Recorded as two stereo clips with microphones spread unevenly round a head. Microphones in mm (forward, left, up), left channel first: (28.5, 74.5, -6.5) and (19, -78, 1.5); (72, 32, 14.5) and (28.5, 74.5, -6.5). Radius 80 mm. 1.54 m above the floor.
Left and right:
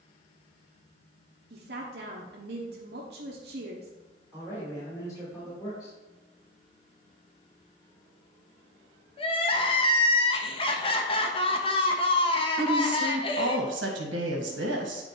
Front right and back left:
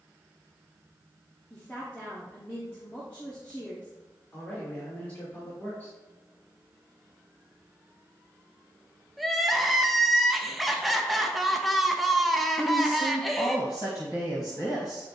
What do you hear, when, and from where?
1.5 s a woman speaking: 130° right, 1.0 m
4.3 s a man speaking: 20° left, 3 m
9.2 s crying: 35° left, 1.1 m
12.6 s a woman speaking: 120° right, 1.3 m